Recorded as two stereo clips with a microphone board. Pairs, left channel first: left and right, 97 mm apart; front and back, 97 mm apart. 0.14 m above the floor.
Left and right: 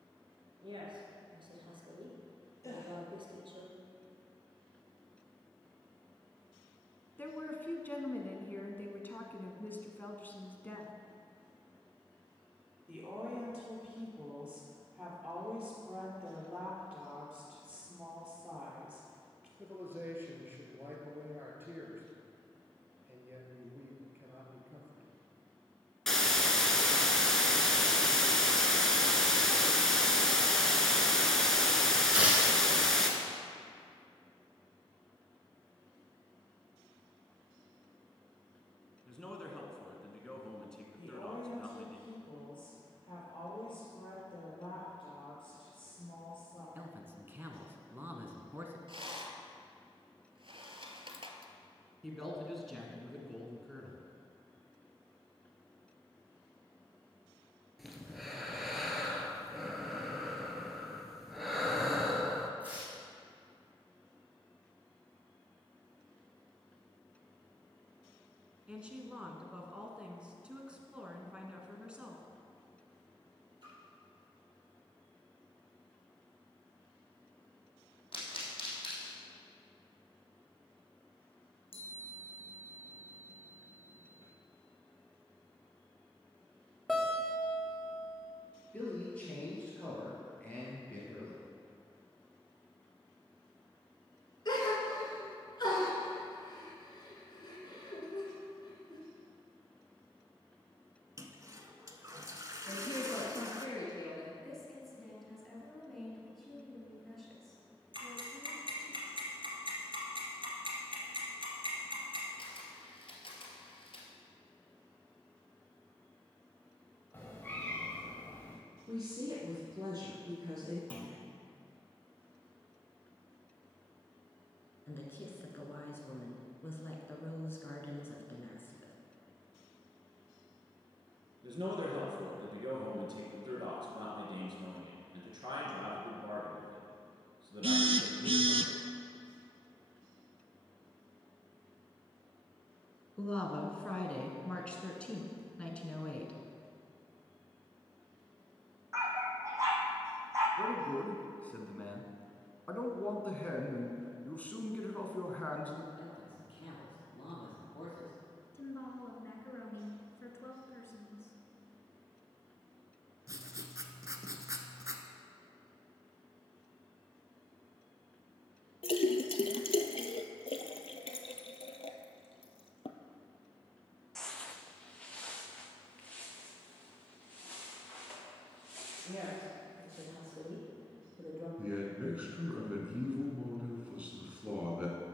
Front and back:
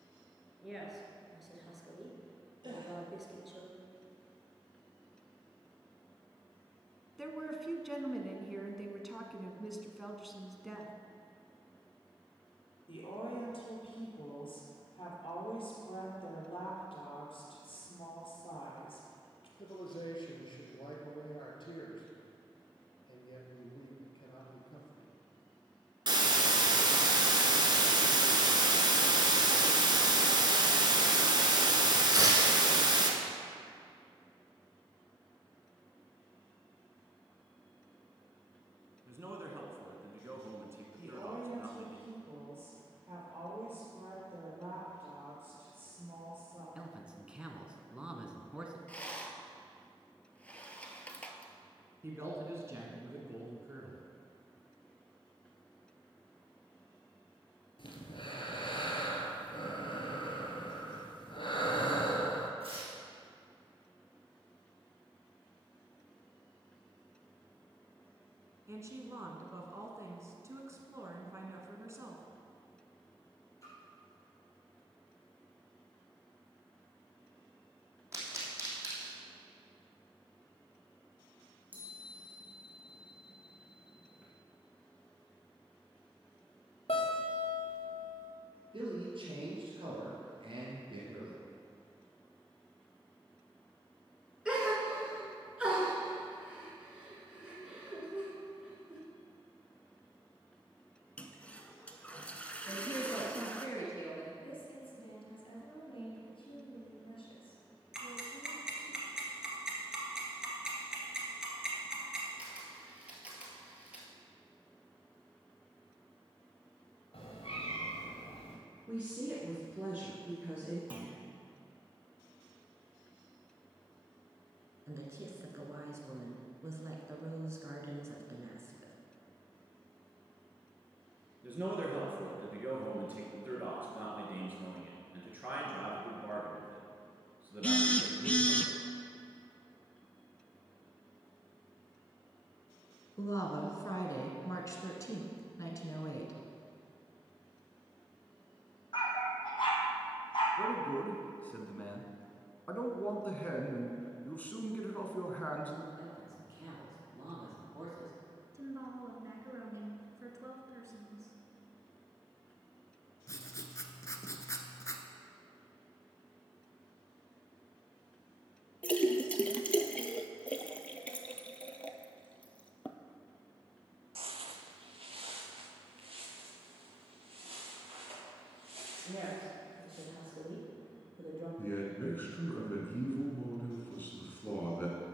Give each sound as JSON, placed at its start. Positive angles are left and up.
{"t": 0.6, "sound": "a woman speaking", "azimuth_deg": -90, "distance_m": 2.5}
{"t": 2.6, "sound": "a gasp", "azimuth_deg": 145, "distance_m": 1.7}
{"t": 7.2, "sound": "a woman speaking", "azimuth_deg": 95, "distance_m": 1.0}
{"t": 12.9, "sound": "a woman speaking", "azimuth_deg": -15, "distance_m": 3.0}
{"t": 19.6, "sound": "a man speaking", "azimuth_deg": -25, "distance_m": 2.5}
{"t": 26.1, "sound": "a hiss", "azimuth_deg": 175, "distance_m": 1.3}
{"t": 32.1, "sound": "tearing paper", "azimuth_deg": -160, "distance_m": 1.7}
{"t": 39.0, "sound": "a man speaking", "azimuth_deg": 165, "distance_m": 1.4}
{"t": 41.0, "sound": "a woman speaking", "azimuth_deg": 115, "distance_m": 3.5}
{"t": 46.8, "sound": "a man speaking", "azimuth_deg": -115, "distance_m": 1.1}
{"t": 48.9, "sound": "a rattle", "azimuth_deg": -75, "distance_m": 0.9}
{"t": 52.0, "sound": "a man speaking", "azimuth_deg": 180, "distance_m": 1.7}
{"t": 57.8, "sound": "breathing", "azimuth_deg": 0, "distance_m": 1.3}
{"t": 62.6, "sound": "tearing paper", "azimuth_deg": -165, "distance_m": 3.0}
{"t": 68.7, "sound": "a woman speaking", "azimuth_deg": -160, "distance_m": 1.3}
{"t": 73.6, "sound": "a splash", "azimuth_deg": -50, "distance_m": 3.5}
{"t": 78.1, "sound": "a pop", "azimuth_deg": 120, "distance_m": 3.0}
{"t": 81.7, "sound": "a chime", "azimuth_deg": 110, "distance_m": 1.9}
{"t": 86.9, "sound": "a guitar", "azimuth_deg": -5, "distance_m": 2.5}
{"t": 88.7, "sound": "a man speaking", "azimuth_deg": 165, "distance_m": 3.0}
{"t": 94.5, "sound": "a gasp", "azimuth_deg": 105, "distance_m": 2.0}
{"t": 101.2, "sound": "a toilet flushing", "azimuth_deg": -65, "distance_m": 0.8}
{"t": 102.7, "sound": "a woman speaking", "azimuth_deg": 55, "distance_m": 2.0}
{"t": 104.4, "sound": "a woman speaking", "azimuth_deg": 0, "distance_m": 3.0}
{"t": 107.9, "sound": "ticking", "azimuth_deg": -95, "distance_m": 2.0}
{"t": 112.4, "sound": "a camera shutter", "azimuth_deg": 105, "distance_m": 2.0}
{"t": 117.1, "sound": "a cat meowing", "azimuth_deg": 20, "distance_m": 2.0}
{"t": 118.9, "sound": "a woman speaking", "azimuth_deg": -115, "distance_m": 1.5}
{"t": 120.9, "sound": "a clunk", "azimuth_deg": 140, "distance_m": 1.5}
{"t": 124.9, "sound": "a woman speaking", "azimuth_deg": 140, "distance_m": 1.8}
{"t": 131.4, "sound": "a man speaking", "azimuth_deg": -110, "distance_m": 2.5}
{"t": 137.6, "sound": "a phone buzzing", "azimuth_deg": -75, "distance_m": 0.6}
{"t": 143.2, "sound": "a woman speaking", "azimuth_deg": 20, "distance_m": 1.4}
{"t": 148.9, "sound": "a dog barking", "azimuth_deg": -30, "distance_m": 2.0}
{"t": 150.6, "sound": "a man speaking", "azimuth_deg": 45, "distance_m": 1.1}
{"t": 156.0, "sound": "a man speaking", "azimuth_deg": 125, "distance_m": 3.5}
{"t": 158.5, "sound": "a woman speaking", "azimuth_deg": 140, "distance_m": 1.6}
{"t": 163.3, "sound": "writing", "azimuth_deg": -45, "distance_m": 0.8}
{"t": 168.8, "sound": "a splash", "azimuth_deg": 75, "distance_m": 0.7}
{"t": 174.2, "sound": "footsteps", "azimuth_deg": 175, "distance_m": 0.5}
{"t": 179.0, "sound": "a woman speaking", "azimuth_deg": -165, "distance_m": 3.0}
{"t": 181.6, "sound": "a man speaking", "azimuth_deg": -35, "distance_m": 1.8}